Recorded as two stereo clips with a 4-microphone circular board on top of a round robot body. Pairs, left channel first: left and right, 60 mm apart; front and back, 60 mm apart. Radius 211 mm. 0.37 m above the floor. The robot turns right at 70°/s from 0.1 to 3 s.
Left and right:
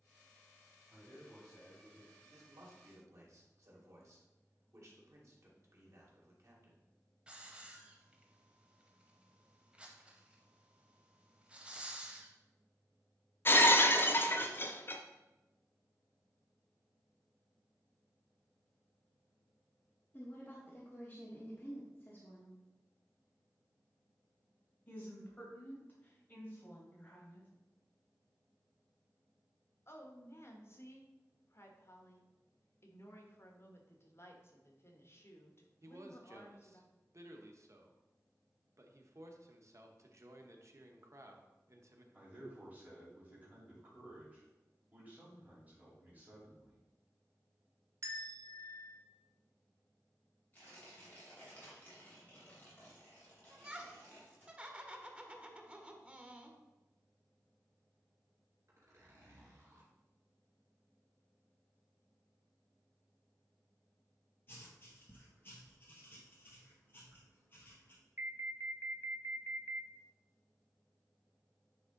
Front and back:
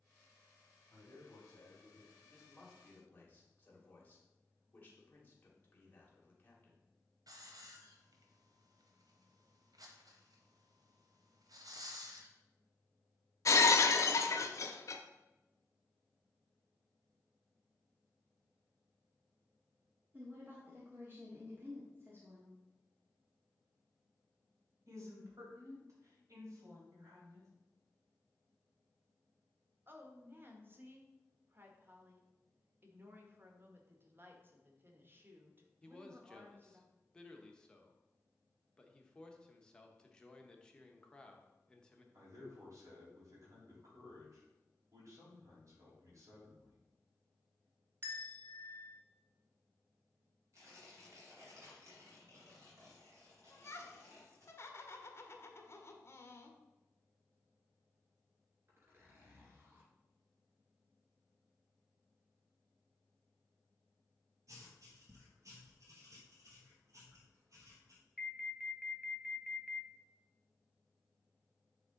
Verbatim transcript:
As Ithavolt said, it, this must be the place, said a voice, which the prince took to be that of the captain. Then what about the Declaration of Independence, says one. He is impertinent, insolent, your highness. Oh, Nancy, cried Polly, ignoring for a moment the delights of the finished shoe, to he was her jealous, arms around... bitterly so, but he forced himself to join the cheering crowd. Intimi- I therefore said, with a kind of courage, which sometimes helped me suddenly.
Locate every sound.
0.9 s a man speaking: 40° right, 3 m; by 2.1 s 45° left, 3 m
2.2 s a man speaking: 115° right, 2.5 m; by 6.8 s 60° right, 2.5 m
7.3 s a hiss: 165° right, 0.7 m
13.4 s breaking glass: 35° left, 0.6 m
20.1 s a woman speaking: 140° left, 1.7 m
24.9 s a woman speaking: 150° left, 3 m
29.9 s a woman speaking: 130° left, 1.5 m
35.8 s a man speaking: 75° right, 1.3 m
42.1 s a man speaking: 155° right, 2.5 m
48.0 s a bell: 130° right, 0.6 m
50.5 s tearing paper: 150° left, 3.5 m
53.5 s laughter: 30° right, 1.5 m
58.7 s a zipper: 130° right, 2 m
64.5 s writing: 145° left, 2.0 m
68.2 s an alarm: 85° right, 1.1 m